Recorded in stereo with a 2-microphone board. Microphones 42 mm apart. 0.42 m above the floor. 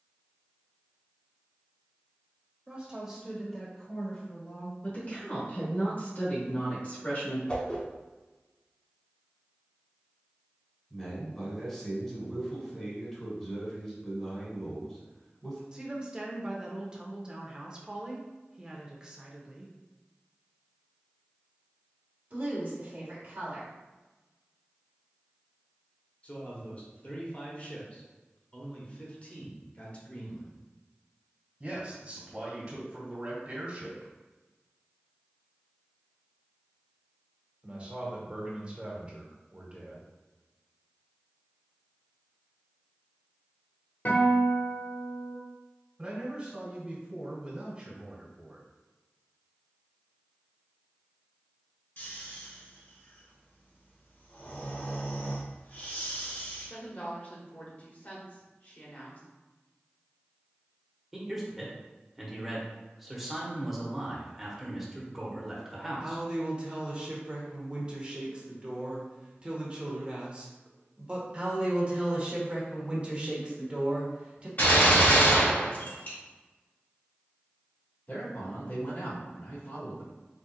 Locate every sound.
2.7 s a woman speaking: 25° right (ahead or behind), 1.6 m; by 4.7 s 45° left (ahead or behind), 1.5 m
4.8 s a woman speaking: 40° left (ahead or behind), 1.7 m
7.5 s a whoosh: 30° left (ahead or behind), 1.1 m
10.9 s a man speaking: 10° left (ahead or behind), 1.4 m
15.7 s a woman speaking: 20° right (ahead or behind), 0.8 m
22.3 s a woman speaking: 35° right (ahead or behind), 1.5 m
26.2 s a man speaking: 30° left (ahead or behind), 1.1 m
31.6 s a man speaking: 30° right (ahead or behind), 1.7 m
37.6 s a man speaking: 30° right (ahead or behind), 1.0 m
44.0 s a guitar: 45° left (ahead or behind), 1.5 m
46.0 s a man speaking: 25° right (ahead or behind), 1.8 m
52.0 s snoring: 45° left (ahead or behind), 2.0 m
56.7 s a woman speaking: 35° left (ahead or behind), 1.2 m
61.1 s a man speaking: 5° right (ahead or behind), 1.1 m
66.0 s a man speaking: 25° right (ahead or behind), 1.1 m
71.3 s a man speaking: 30° right (ahead or behind), 1.2 m
74.6 s a gunshot: 45° left (ahead or behind), 1.8 m
78.1 s a man speaking: 40° left (ahead or behind), 1.8 m